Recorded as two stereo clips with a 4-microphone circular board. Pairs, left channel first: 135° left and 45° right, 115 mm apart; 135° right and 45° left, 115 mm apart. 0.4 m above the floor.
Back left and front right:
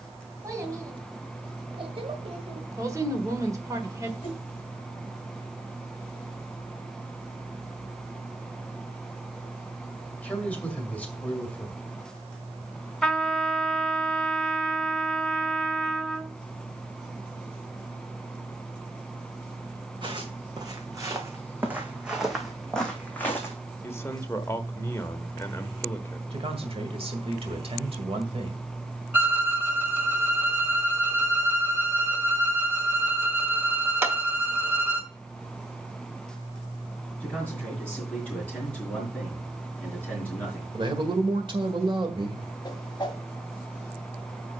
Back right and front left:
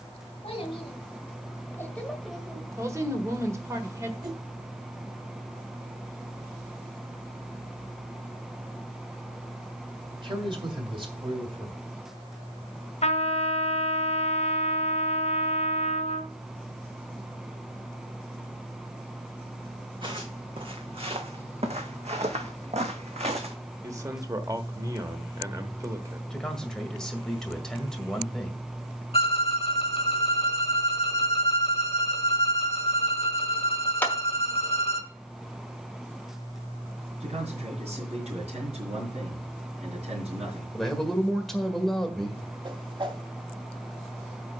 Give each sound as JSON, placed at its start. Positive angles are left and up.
{"t": 0.4, "sound": "a child speaking", "azimuth_deg": -105, "distance_m": 2.0}
{"t": 2.7, "sound": "a woman speaking", "azimuth_deg": 0, "distance_m": 1.3}
{"t": 4.2, "sound": "a whoosh", "azimuth_deg": 95, "distance_m": 1.5}
{"t": 10.1, "sound": "a man speaking", "azimuth_deg": 60, "distance_m": 2.0}
{"t": 13.0, "sound": "a trumpet", "azimuth_deg": -135, "distance_m": 1.0}
{"t": 20.0, "sound": "footsteps", "azimuth_deg": 0, "distance_m": 2.0}
{"t": 23.8, "sound": "a man speaking", "azimuth_deg": 85, "distance_m": 1.0}
{"t": 26.3, "sound": "a man speaking", "azimuth_deg": -50, "distance_m": 1.6}
{"t": 29.1, "sound": "a violin", "azimuth_deg": -120, "distance_m": 1.5}
{"t": 34.0, "sound": "a clap", "azimuth_deg": -85, "distance_m": 0.9}
{"t": 37.2, "sound": "a man speaking", "azimuth_deg": 60, "distance_m": 3.0}
{"t": 40.7, "sound": "a man speaking", "azimuth_deg": -50, "distance_m": 1.6}
{"t": 42.6, "sound": "a whoosh", "azimuth_deg": 85, "distance_m": 1.0}